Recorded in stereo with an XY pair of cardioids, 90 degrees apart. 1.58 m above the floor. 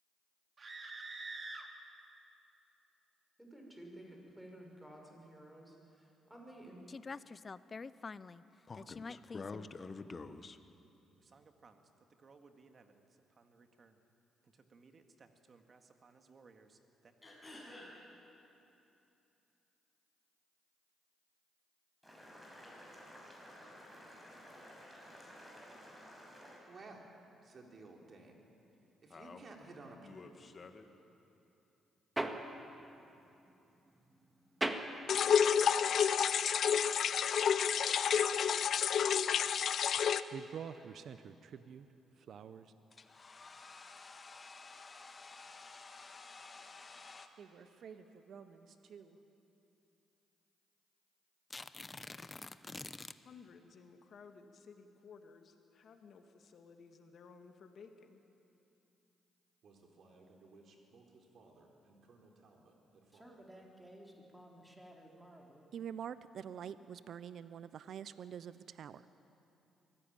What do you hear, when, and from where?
0.6 s a scream: 40° right, 4 m; by 1.7 s 30° right, 2.5 m
3.4 s a woman speaking: 5° right, 5.5 m
6.9 s a woman speaking: 35° left, 0.6 m
8.7 s a man speaking: 35° left, 1.2 m
11.2 s a man speaking: 45° right, 1.9 m
17.2 s throat clearing: 10° left, 8.5 m
22.0 s boiling: 10° right, 7 m
26.7 s a man speaking: 45° right, 4 m
29.1 s a man speaking: 40° left, 2 m
32.2 s hammering: 15° right, 1.6 m
35.1 s dripping: 60° left, 0.6 m
40.3 s a man speaking: 65° right, 0.8 m
42.9 s a hair dryer: 30° left, 1.4 m
47.4 s a woman speaking: 65° right, 1.6 m
51.5 s tearing paper: 20° left, 0.7 m
53.2 s a woman speaking: 60° left, 2 m
59.6 s a man speaking: 60° right, 4 m
63.1 s a man speaking: 10° right, 4 m
65.7 s a woman speaking: 65° right, 0.7 m